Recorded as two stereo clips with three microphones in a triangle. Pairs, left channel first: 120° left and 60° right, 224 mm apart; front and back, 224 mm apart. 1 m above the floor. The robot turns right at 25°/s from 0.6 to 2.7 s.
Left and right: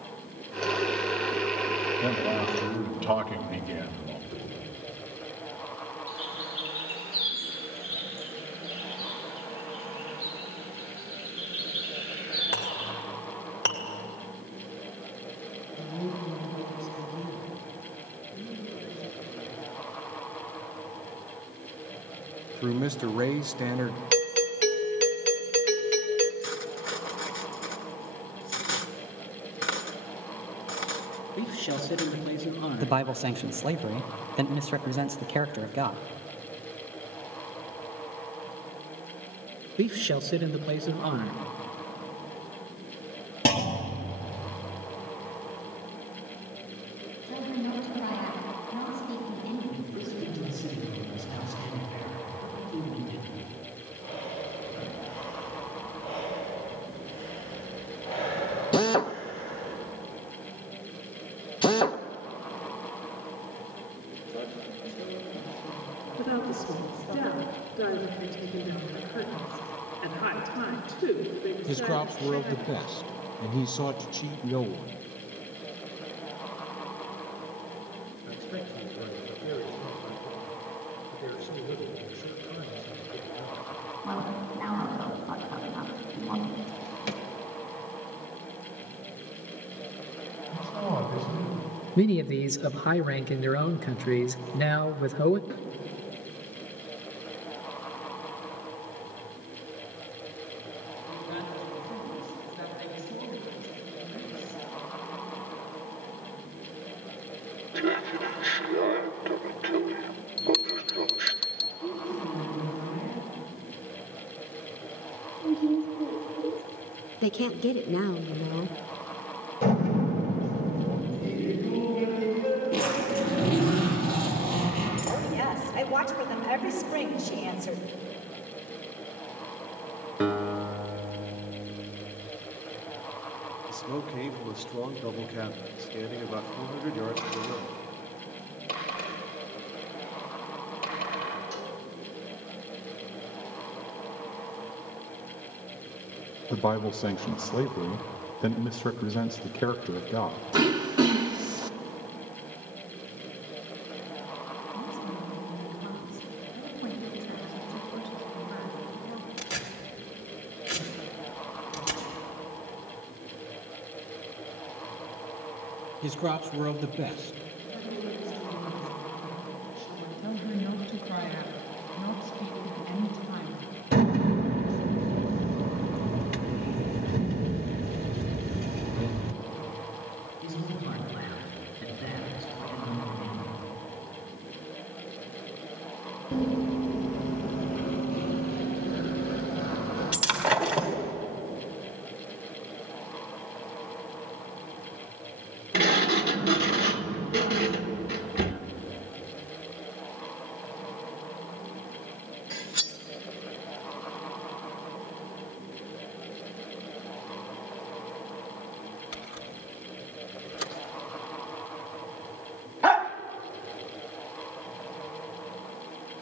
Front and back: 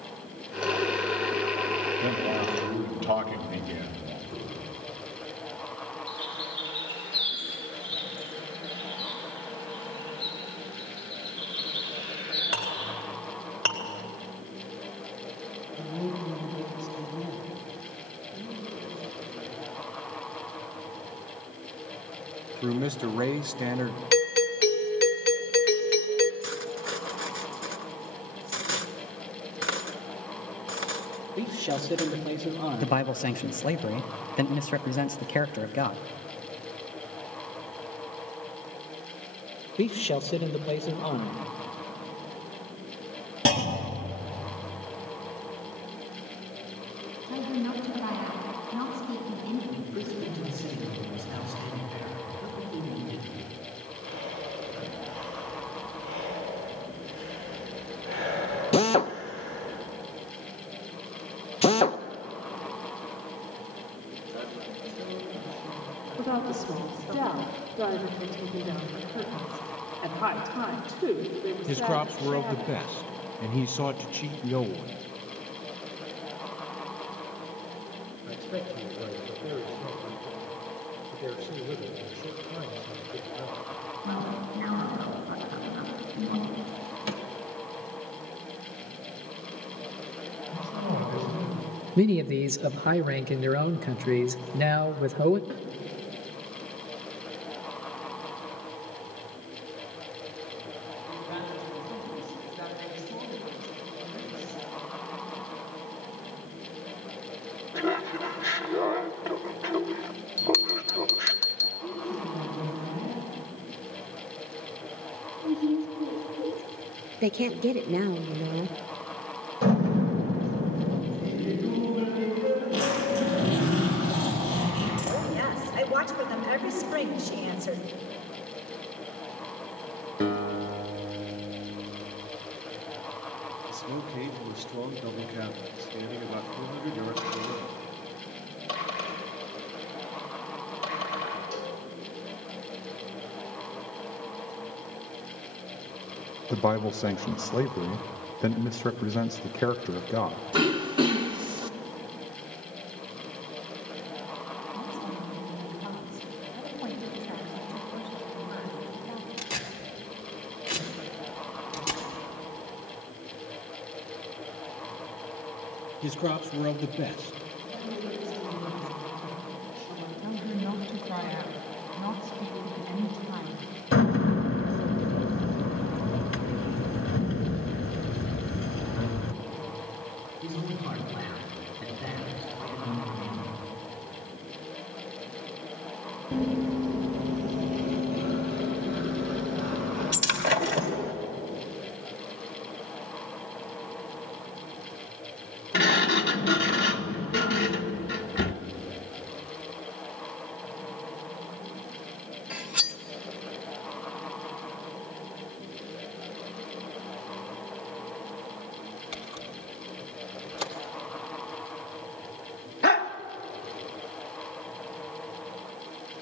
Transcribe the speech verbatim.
Then the last talking began. Through Mister Ray's standard. Shall sit in the place of honor. The Bible sanctions slavery, then it misrepresents the character of God. Beef shall sit in the place of honor. Tell her not to cry out, not speak with anyone. Please get to the sitting room is now standing there, perfectly mended. Without the smallest doubt, Diver had taken down her curtains. At high time, too, for they were His crops were of the best, and he sought to cheat no one. I expect he is right, but there is no hurry. We dare say little in the short time since bidden God. Well, now our results ought to have enough in one. It's odd, isn't it? Many of these of high rank in their own countries, now with Howitt. The advantage of the Hoods is that they disorganized the human race. Please, please, please. They can't get it now, you know. Oh, yes. I watch for them every spring, she answered. The smoke came from a strong double cabin, standing about four hundred yards to the north. The Bible sanctions slavery, then it misrepresents the character of God. Once I knew the ending clause. At a point where the tracks of two horses converged to a gallop. His crops were of the best. At a later stage of his life, shall I tell her not to cry out, not speak with any time? His own heart laughed, and that was quite enough for him.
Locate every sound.
2.0 s a man speaking: 160° right, 1.9 m; by 4.2 s 145° right, 1.9 m
4.3 s a squeak: 130° left, 8 m
6.1 s a bird: 110° left, 8.5 m
12.5 s a clink: 165° left, 2 m
15.8 s a woman speaking: 110° left, 7 m
18.3 s a man speaking: 155° left, 8 m
22.6 s a man speaking: 125° right, 0.6 m
24.1 s a doorbell: 20° right, 1.0 m
26.4 s cutlery clinking: 150° left, 0.9 m
31.4 s a man speaking: 105° left, 1.6 m
32.8 s a man speaking: 15° right, 0.6 m
39.8 s a man speaking: 60° right, 0.6 m
43.5 s a clunk: 165° left, 2.5 m
47.3 s a woman speaking: 165° left, 9 m
49.7 s a man speaking: straight behind, 8.5 m
53.9 s breathing: 170° right, 7 m
58.7 s a drill: 60° left, 0.5 m
64.3 s a woman speaking: 170° left, 2 m
66.2 s a woman speaking: 105° left, 2.0 m
71.7 s a man speaking: 75° left, 0.6 m
78.3 s a man speaking: 105° left, 4 m
84.0 s a woman speaking: 155° right, 7 m
86.7 s a drawer: 160° left, 2.0 m
90.5 s a man speaking: 165° right, 6 m
92.0 s a man speaking: 140° left, 0.7 m
95.5 s a snare drum: 160° left, 1.5 m
101.0 s a woman speaking: 145° left, 7.5 m
107.7 s laughter: 105° right, 0.6 m
110.4 s a bell: 75° left, 0.7 m
111.8 s a woman speaking: 170° left, 9.5 m
115.4 s a woman speaking: 170° right, 1.3 m
117.2 s a woman speaking: 130° left, 0.6 m
119.6 s a door slam: 175° left, 4 m
121.1 s laughter: 175° left, 6.5 m
122.7 s a zipper: 170° left, 8.5 m
125.1 s a woman speaking: 175° left, 4 m
130.2 s a guitar: 145° right, 2.0 m
133.7 s a man speaking: 155° right, 1.1 m
137.2 s a dropped coin: 170° left, 7.5 m
141.5 s a cowbell: 135° left, 2 m
146.5 s a man speaking: 70° left, 0.6 m
150.5 s throat clearing: 125° right, 0.6 m
154.7 s a woman speaking: 145° left, 5.5 m
159.4 s tearing paper: 130° left, 2.5 m
166.0 s a man speaking: 25° right, 0.7 m
167.6 s a woman speaking: 130° left, 7.5 m
170.2 s a woman speaking: 150° left, 5 m
173.9 s a door slam: 20° right, 1.0 m
180.4 s a man speaking: 140° left, 10 m
186.3 s running footsteps: 95° left, 1.0 m; by 191.1 s 165° left, 3 m
190.1 s breaking glass: 145° right, 2.5 m
195.7 s a sliding door: 25° right, 1.1 m
202.5 s cutlery clinking: 95° left, 0.9 m
209.1 s a camera shutter: 115° left, 2.5 m
212.8 s a dog barking: 20° left, 1.1 m